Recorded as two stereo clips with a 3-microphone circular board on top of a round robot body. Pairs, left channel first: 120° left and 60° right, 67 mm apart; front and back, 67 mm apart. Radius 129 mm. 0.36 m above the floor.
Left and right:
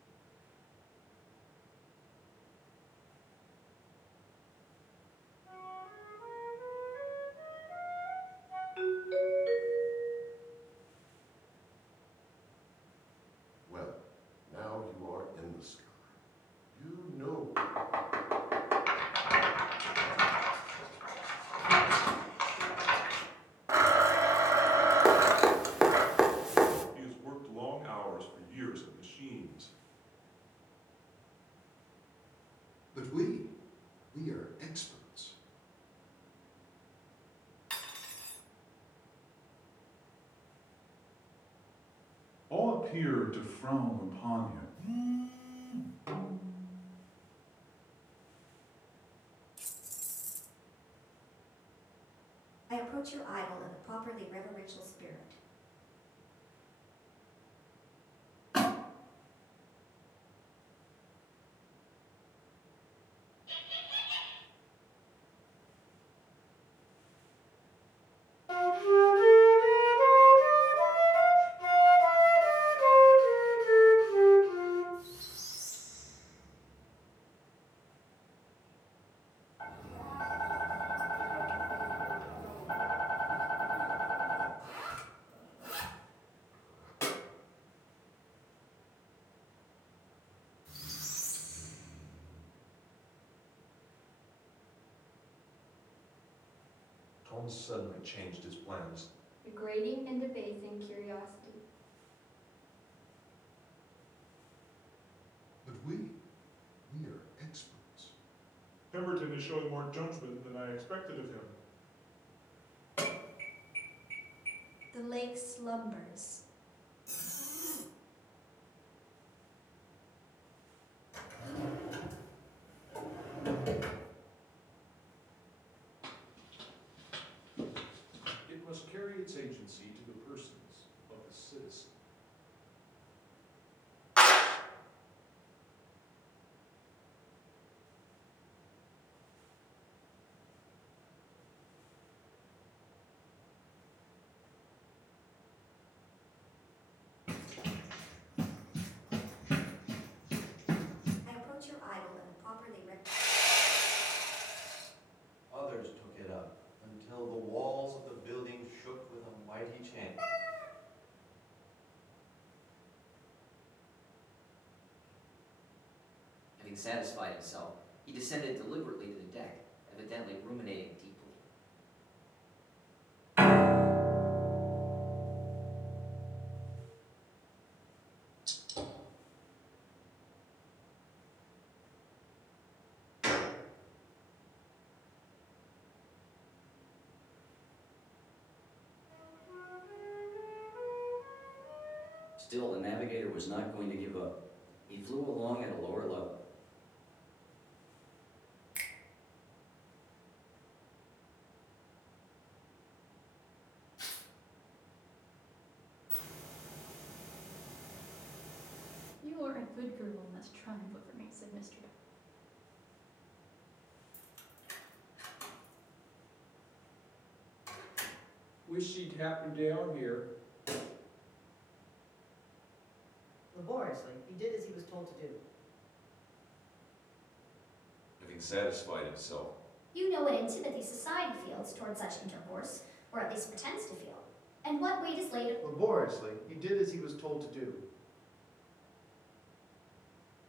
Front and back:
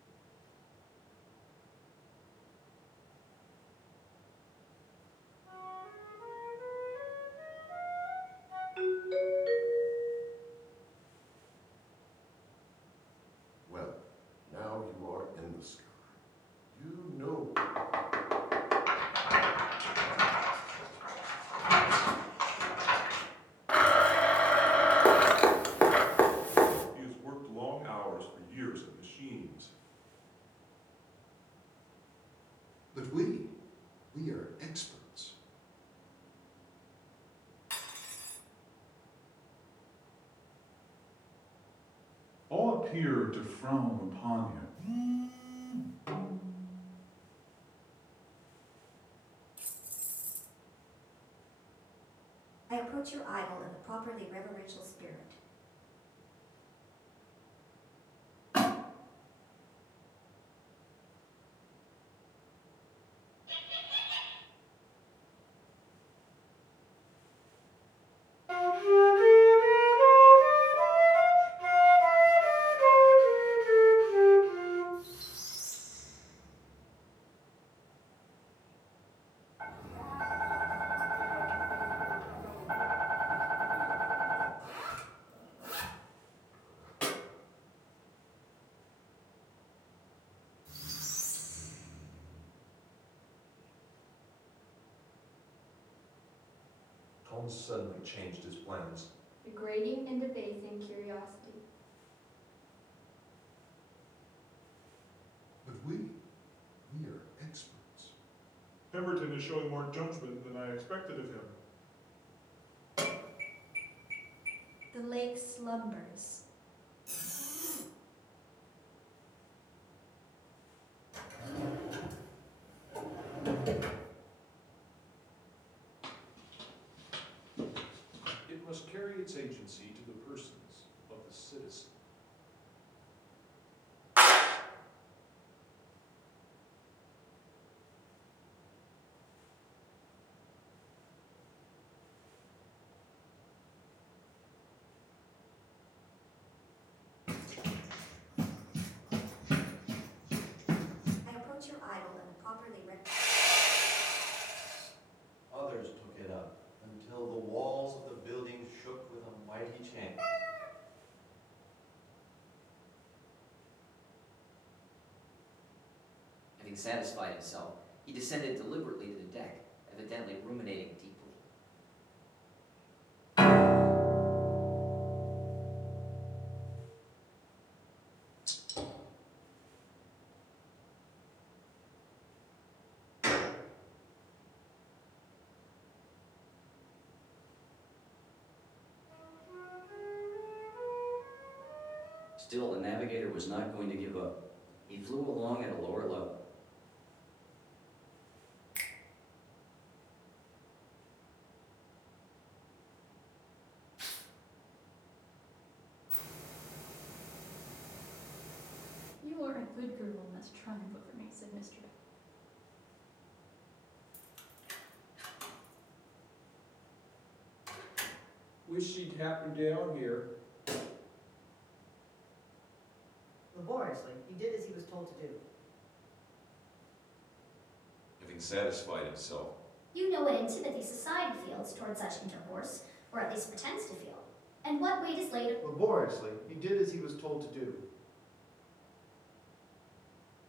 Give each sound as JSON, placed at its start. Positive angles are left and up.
{"t": 5.5, "sound": "a flute", "azimuth_deg": 180, "distance_m": 1.1}
{"t": 8.8, "sound": "a doorbell", "azimuth_deg": -110, "distance_m": 1.6}
{"t": 13.7, "sound": "a man speaking", "azimuth_deg": -130, "distance_m": 1.0}
{"t": 17.6, "sound": "knocking", "azimuth_deg": -95, "distance_m": 1.1}
{"t": 18.9, "sound": "a rattle", "azimuth_deg": 55, "distance_m": 0.5}
{"t": 23.7, "sound": "a blender", "azimuth_deg": -65, "distance_m": 0.5}
{"t": 25.1, "sound": "dripping", "azimuth_deg": 15, "distance_m": 0.6}
{"t": 26.9, "sound": "a man speaking", "azimuth_deg": -135, "distance_m": 1.1}
{"t": 32.9, "sound": "a man speaking", "azimuth_deg": 120, "distance_m": 1.3}
{"t": 37.7, "sound": "cutlery clinking", "azimuth_deg": 50, "distance_m": 0.8}
{"t": 42.5, "sound": "a man speaking", "azimuth_deg": 135, "distance_m": 0.9}
{"t": 44.8, "sound": "a phone buzzing", "azimuth_deg": 95, "distance_m": 0.9}
{"t": 46.1, "sound": "a snare drum", "azimuth_deg": -45, "distance_m": 1.3}
{"t": 49.6, "sound": "keys jangling", "azimuth_deg": -155, "distance_m": 0.5}
{"t": 52.7, "sound": "a woman speaking", "azimuth_deg": 140, "distance_m": 1.5}
{"t": 58.5, "sound": "a splash", "azimuth_deg": 45, "distance_m": 1.4}
{"t": 63.5, "sound": "laughter", "azimuth_deg": 150, "distance_m": 1.7}
{"t": 68.5, "sound": "a flute", "azimuth_deg": 105, "distance_m": 0.7}
{"t": 74.9, "sound": "a squeak", "azimuth_deg": -110, "distance_m": 1.1}
{"t": 79.6, "sound": "tapping", "azimuth_deg": 125, "distance_m": 0.9}
{"t": 84.6, "sound": "a zipper", "azimuth_deg": -135, "distance_m": 1.8}
{"t": 87.0, "sound": "a snare drum", "azimuth_deg": 75, "distance_m": 1.0}
{"t": 90.7, "sound": "a squeak", "azimuth_deg": -145, "distance_m": 1.3}
{"t": 97.2, "sound": "a man speaking", "azimuth_deg": -165, "distance_m": 1.5}
{"t": 99.4, "sound": "a woman speaking", "azimuth_deg": 165, "distance_m": 1.7}
{"t": 105.6, "sound": "a man speaking", "azimuth_deg": -165, "distance_m": 1.8}
{"t": 108.9, "sound": "a man speaking", "azimuth_deg": -120, "distance_m": 1.6}
{"t": 113.0, "sound": "an alarm", "azimuth_deg": 175, "distance_m": 1.2}
{"t": 114.9, "sound": "a woman speaking", "azimuth_deg": -135, "distance_m": 0.9}
{"t": 117.1, "sound": "a zipper", "azimuth_deg": 90, "distance_m": 0.8}
{"t": 121.1, "sound": "a drawer", "azimuth_deg": 175, "distance_m": 1.3}
{"t": 126.0, "sound": "footsteps", "azimuth_deg": -95, "distance_m": 0.5}
{"t": 128.5, "sound": "a man speaking", "azimuth_deg": -85, "distance_m": 1.2}
{"t": 134.2, "sound": "a clap", "azimuth_deg": 170, "distance_m": 0.6}
{"t": 147.3, "sound": "running footsteps", "azimuth_deg": -125, "distance_m": 1.4}
{"t": 151.2, "sound": "a woman speaking", "azimuth_deg": 165, "distance_m": 1.7}
{"t": 153.1, "sound": "sawing", "azimuth_deg": 130, "distance_m": 0.7}
{"t": 155.5, "sound": "a man speaking", "azimuth_deg": 165, "distance_m": 2.0}
{"t": 160.2, "sound": "a cat meowing", "azimuth_deg": 65, "distance_m": 0.7}
{"t": 166.6, "sound": "a man speaking", "azimuth_deg": -120, "distance_m": 1.3}
{"t": 173.4, "sound": "a piano", "azimuth_deg": 0, "distance_m": 0.6}
{"t": 178.5, "sound": "a gunshot", "azimuth_deg": -45, "distance_m": 0.5}
{"t": 183.2, "sound": "a gunshot", "azimuth_deg": -135, "distance_m": 1.3}
{"t": 189.1, "sound": "a flute", "azimuth_deg": -155, "distance_m": 1.5}
{"t": 192.4, "sound": "a man speaking", "azimuth_deg": 120, "distance_m": 1.3}
{"t": 198.8, "sound": "a finger snap", "azimuth_deg": -25, "distance_m": 0.8}
{"t": 204.0, "sound": "tearing paper", "azimuth_deg": 95, "distance_m": 0.6}
{"t": 206.1, "sound": "a hiss", "azimuth_deg": -165, "distance_m": 1.8}
{"t": 209.2, "sound": "a woman speaking", "azimuth_deg": -140, "distance_m": 1.4}
{"t": 214.1, "sound": "keys jangling", "azimuth_deg": 85, "distance_m": 1.0}
{"t": 218.7, "sound": "a woman speaking", "azimuth_deg": 160, "distance_m": 1.5}
{"t": 220.7, "sound": "a pop", "azimuth_deg": 75, "distance_m": 1.1}
{"t": 223.5, "sound": "a man speaking", "azimuth_deg": 145, "distance_m": 1.4}
{"t": 228.2, "sound": "a man speaking", "azimuth_deg": 95, "distance_m": 1.2}
{"t": 229.9, "sound": "a woman speaking", "azimuth_deg": 160, "distance_m": 1.9}
{"t": 235.6, "sound": "a man speaking", "azimuth_deg": 5, "distance_m": 1.4}